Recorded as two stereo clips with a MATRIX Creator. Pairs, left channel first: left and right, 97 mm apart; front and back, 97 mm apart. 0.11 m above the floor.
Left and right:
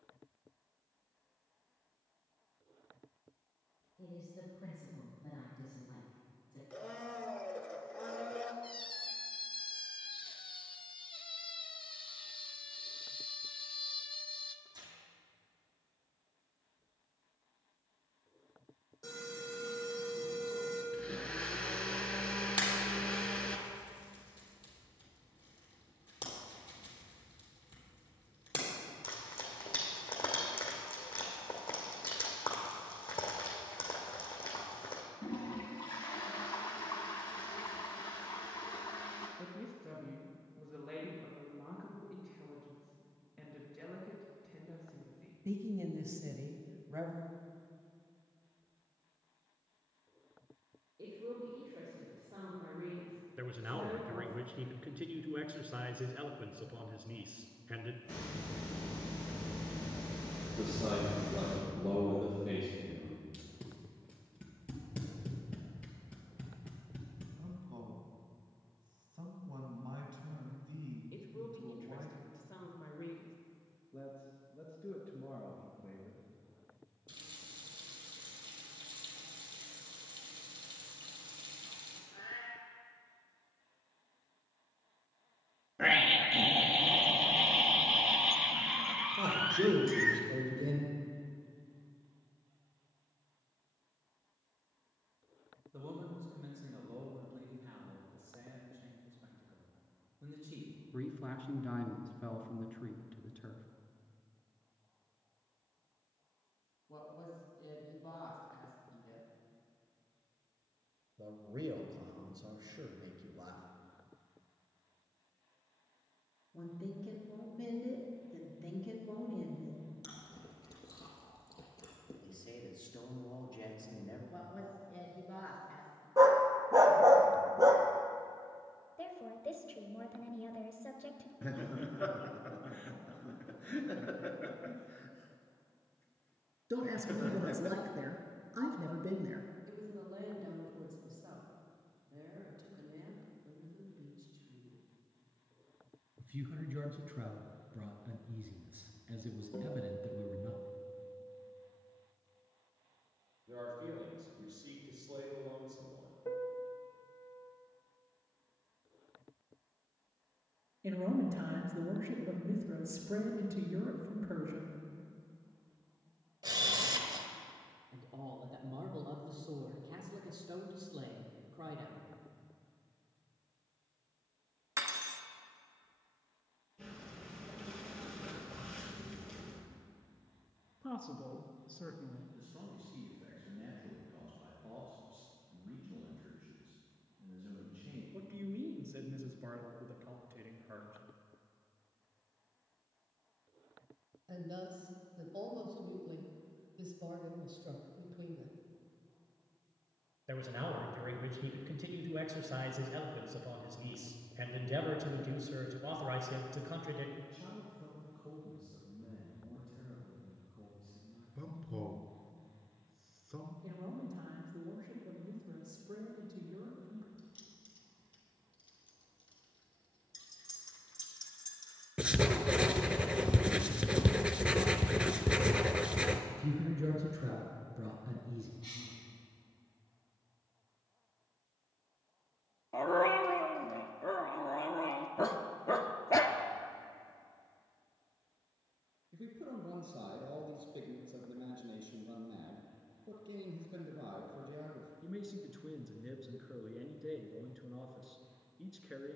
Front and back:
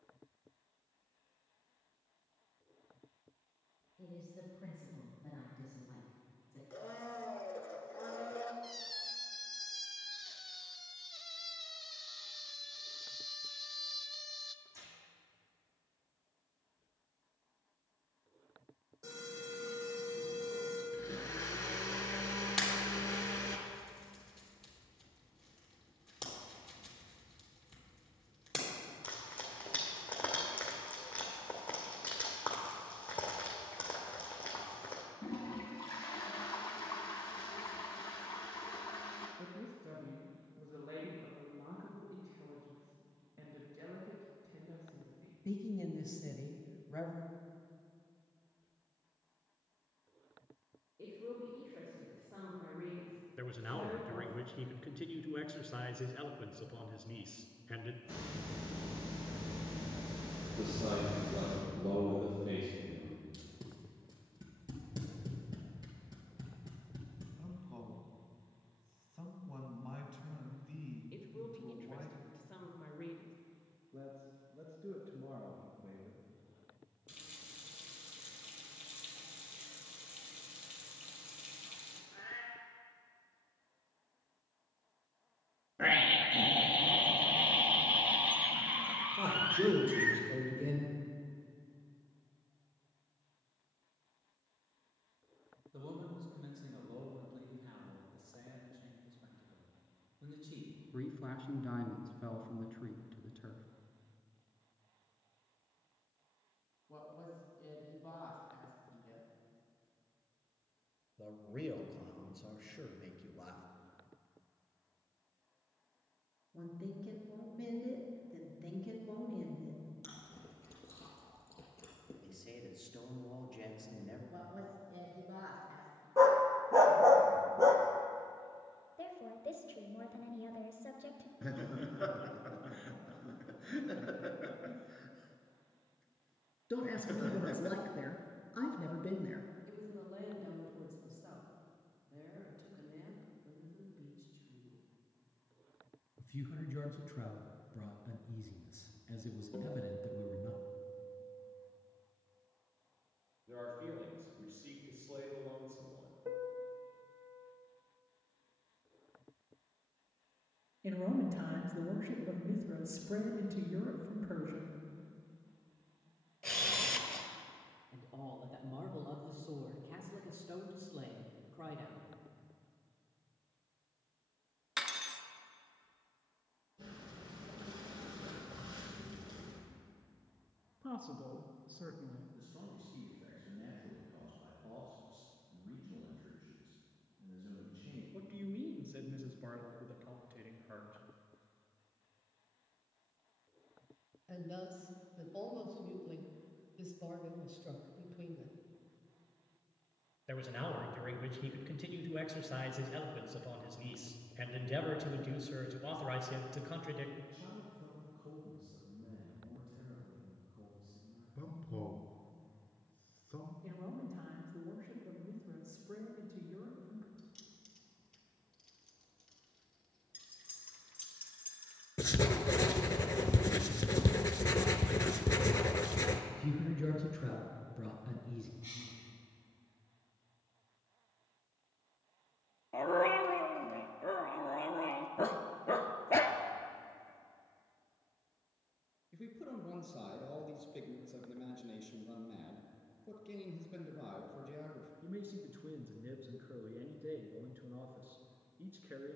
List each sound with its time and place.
4.0 s a woman speaking: 75° left, 3.5 m; by 6.6 s 65° left, 5 m
6.7 s a blender: 35° left, 1.3 m
8.6 s a squeak: 90° left, 0.6 m
14.7 s tearing paper: 125° right, 2 m
19.0 s an alarm: 130° left, 3.5 m
20.9 s a blender: 30° left, 1.9 m
22.6 s a pop: 85° left, 3.5 m
29.0 s frying: 75° left, 2.5 m
35.2 s a toilet flushing: 55° left, 2 m
39.4 s a woman speaking: 175° left, 2 m
45.5 s a woman speaking: 60° right, 1.3 m
51.0 s a woman speaking: 130° right, 3.5 m
53.4 s a man speaking: 60° right, 1.1 m
58.0 s a hiss: 115° left, 4 m
60.6 s a man speaking: straight behind, 3 m
63.3 s tape being pulled: 165° left, 2.5 m
67.4 s a man speaking: 100° right, 3 m
71.1 s a woman speaking: 75° left, 2.5 m
73.9 s a man speaking: 140° left, 2 m
77.1 s a running tap: 100° right, 2 m
82.1 s a cat meowing: 55° left, 2.5 m
85.8 s a scream: 170° right, 1.2 m
89.2 s a man speaking: 115° right, 3 m
95.7 s a man speaking: 150° right, 3 m
100.9 s a man speaking: 60° left, 1.1 m
106.9 s a woman speaking: 65° left, 3.5 m
111.2 s a man speaking: 95° right, 1.6 m
116.5 s a woman speaking: 95° left, 2 m
120.0 s chewing: 60° left, 3.5 m
122.2 s a man speaking: 90° left, 2.5 m
124.3 s a woman speaking: 145° left, 2 m
126.2 s a dog barking: 130° right, 1.1 m
129.0 s a woman speaking: 50° left, 1.5 m
131.4 s laughter: 85° left, 1.2 m
136.7 s a woman speaking: 65° right, 1.7 m
139.7 s a woman speaking: 135° right, 3.5 m
146.2 s a man speaking: 35° right, 1.3 m
149.5 s a guitar: 75° left, 2.5 m
153.5 s a man speaking: 120° right, 3.5 m
156.2 s a piano: 130° left, 1.0 m
160.8 s a woman speaking: 135° right, 2.5 m
166.4 s a camera shutter: 80° right, 1.2 m
167.9 s a man speaking: 120° right, 2.5 m
174.8 s cutlery clinking: 100° right, 0.8 m
176.8 s breathing: 170° left, 2 m
180.8 s a woman speaking: 140° left, 1.1 m
182.3 s a man speaking: 160° right, 2.5 m
188.1 s a man speaking: 125° right, 1.5 m
194.3 s a woman speaking: 100° right, 2 m
200.3 s a man speaking: 95° right, 1.9 m
207.2 s a man speaking: 170° left, 3.5 m
211.3 s a man speaking: 5° right, 1.1 m
213.6 s a woman speaking: 125° right, 3.5 m
217.2 s keys jangling: 80° left, 2 m
220.1 s cutlery clinking: 110° left, 1.3 m
222.0 s writing: 20° right, 0.8 m
226.3 s a man speaking: 80° right, 1.9 m
228.6 s a cough: 120° left, 4.5 m
232.7 s a dog barking: 50° left, 0.8 m
239.1 s a man speaking: 90° right, 2.5 m
245.0 s a man speaking: 175° right, 1.1 m